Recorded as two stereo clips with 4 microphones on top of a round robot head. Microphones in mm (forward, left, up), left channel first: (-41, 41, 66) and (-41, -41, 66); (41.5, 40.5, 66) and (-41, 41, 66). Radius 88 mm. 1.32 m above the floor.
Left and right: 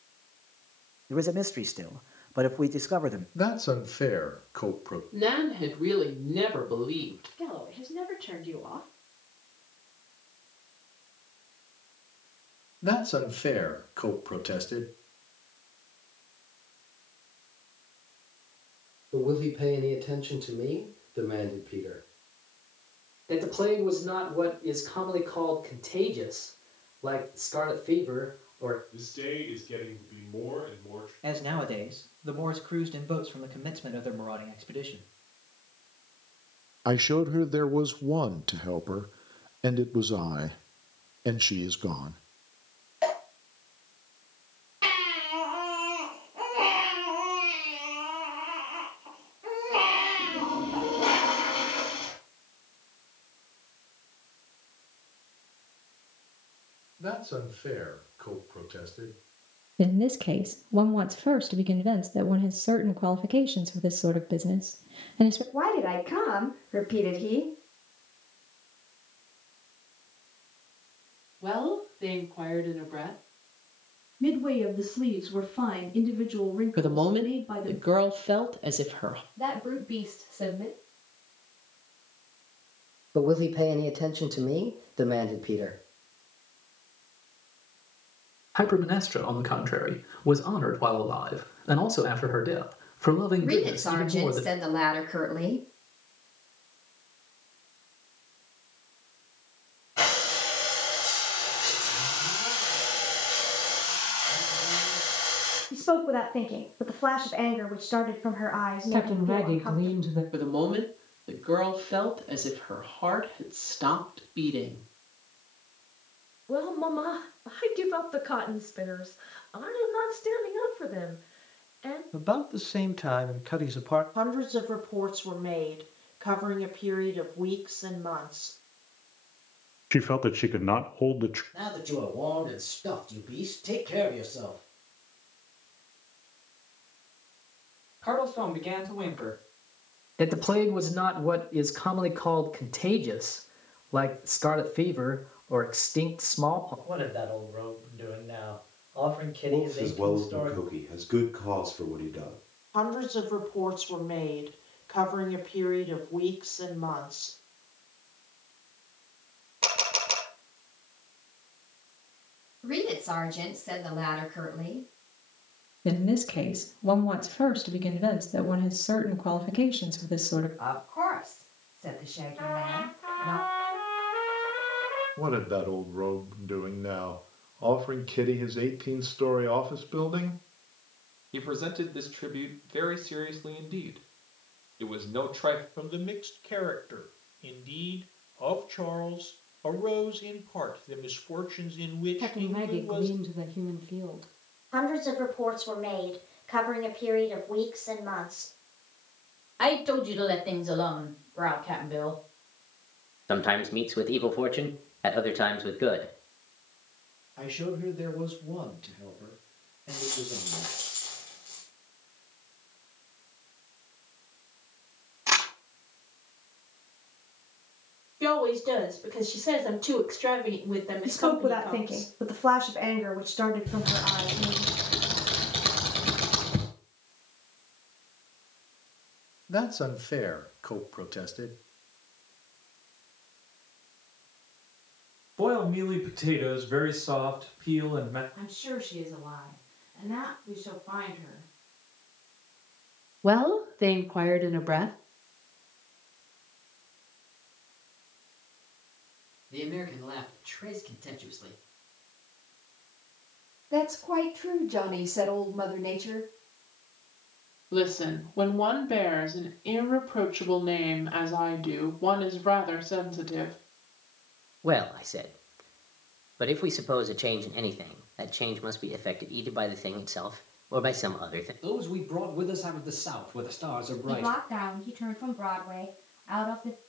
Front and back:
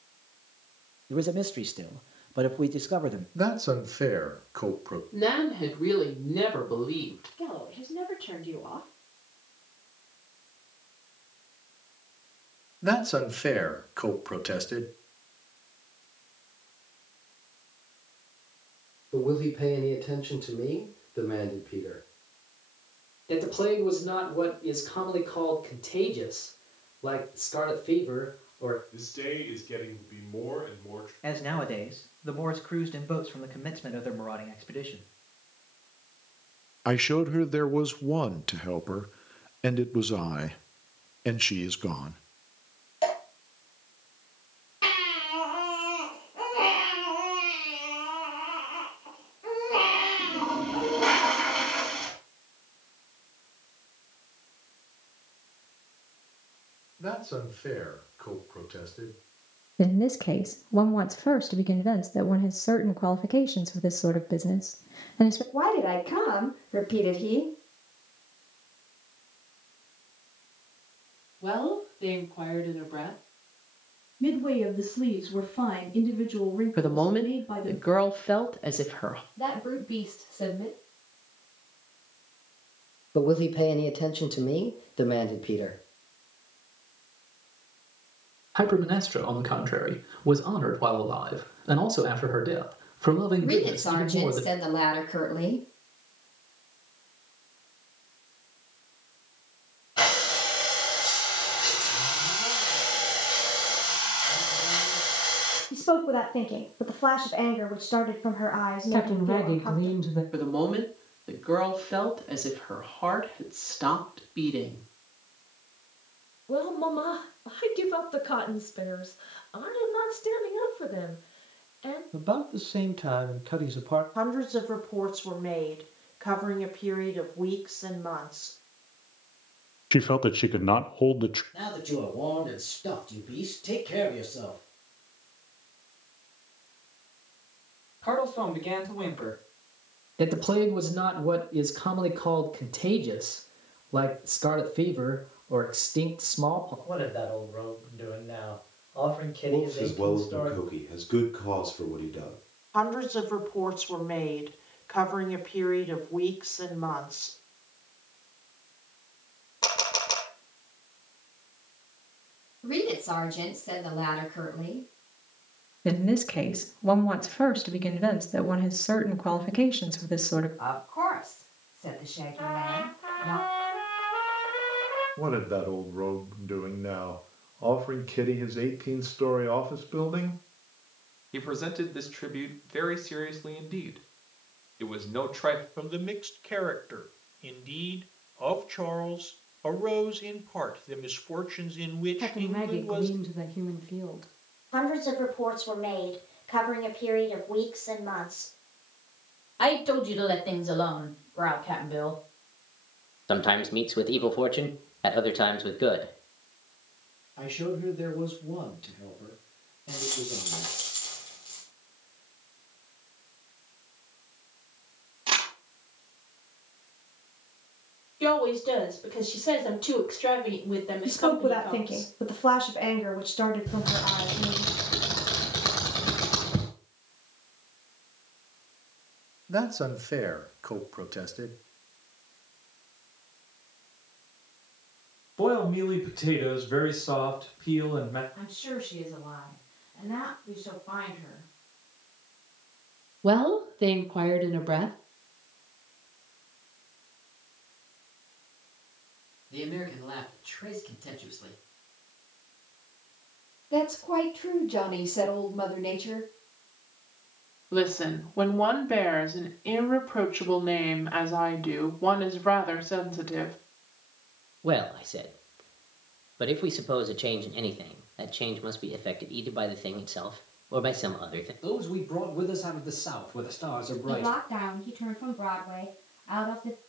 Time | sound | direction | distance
1.1 | a man speaking | 150° right | 0.8 m
3.4 | a man speaking | 135° left | 1.2 m
5.1 | a woman speaking | 55° right | 3.5 m
7.4 | a woman speaking | 10° right | 9 m
12.8 | a man speaking | 90° left | 1.9 m
19.1 | a man speaking | 70° right | 4 m
23.3 | a man speaking | 30° right | 4.5 m
28.9 | a man speaking | 50° left | 4 m
31.2 | a man speaking | 75° right | 1.7 m
36.9 | a man speaking | 85° right | 0.6 m
43.0 | dripping | 10° right | 3 m
44.8 | a baby crying | 45° right | 5 m
50.2 | a toilet flushing | 80° left | 3 m
57.0 | a man speaking | 85° right | 3.5 m
59.8 | a woman speaking | 60° right | 0.7 m
65.5 | a woman speaking | 15° left | 2.5 m
71.4 | a woman speaking | 5° right | 8.5 m
74.2 | a woman speaking | straight ahead | 8.5 m
76.8 | a woman speaking | 80° right | 1.0 m
79.4 | a woman speaking | 40° right | 7.5 m
83.2 | a man speaking | 35° right | 1.1 m
88.5 | a man speaking | 145° left | 1.4 m
93.4 | a woman speaking | 5° right | 2.5 m
100.0 | breathing | 30° left | 5.5 m
105.7 | a woman speaking | 15° left | 1.4 m
108.9 | a woman speaking | 45° right | 1.8 m
110.3 | a woman speaking | 95° right | 2.5 m
116.5 | a woman speaking | 10° left | 1.8 m
122.1 | a man speaking | 175° left | 0.9 m
124.2 | a woman speaking | 95° right | 1.9 m
129.9 | a man speaking | 25° left | 0.6 m
131.5 | a man speaking | 25° right | 5.5 m
138.0 | a man speaking | straight ahead | 7.5 m
140.2 | a man speaking | straight behind | 1.3 m
146.8 | a man speaking | 55° right | 5.5 m
149.5 | a man speaking | 25° right | 3 m
152.7 | a woman speaking | 65° left | 3.5 m
159.6 | a camera shutter | 55° right | 0.9 m
162.6 | a woman speaking | 10° right | 8.5 m
165.8 | a woman speaking | 80° left | 2 m
170.6 | a woman speaking | 15° right | 8 m
172.4 | a trumpet | 20° left | 6 m
175.2 | a man speaking | 120° right | 1.6 m
181.3 | a man speaking | 90° right | 1.9 m
185.8 | a man speaking | 95° left | 2.0 m
192.2 | a woman speaking | 95° right | 1.7 m
194.7 | a woman speaking | 5° right | 6.5 m
199.6 | a woman speaking | 5° right | 6 m
203.3 | a man speaking | 25° left | 1.5 m
207.4 | a man speaking | 10° right | 8.5 m
209.9 | a rattle | 20° left | 3 m
215.3 | crumpling | 145° right | 2.5 m
218.2 | a woman speaking | 30° right | 7 m
221.1 | a woman speaking | 25° right | 2.5 m
223.7 | typing on a keyboard | 60° right | 2 m
229.5 | a man speaking | 130° left | 1.2 m
235.4 | a man speaking | 45° right | 3 m
238.3 | a woman speaking | 40° right | 6 m
243.2 | a woman speaking | 150° right | 1.5 m
249.5 | a man speaking | 15° right | 9 m
253.7 | a woman speaking | 30° right | 3 m
257.7 | a woman speaking | 65° left | 3 m
264.6 | a man speaking | 140° right | 1.1 m
271.6 | a man speaking | 55° right | 2.5 m
274.1 | a woman speaking | 10° right | 8.5 m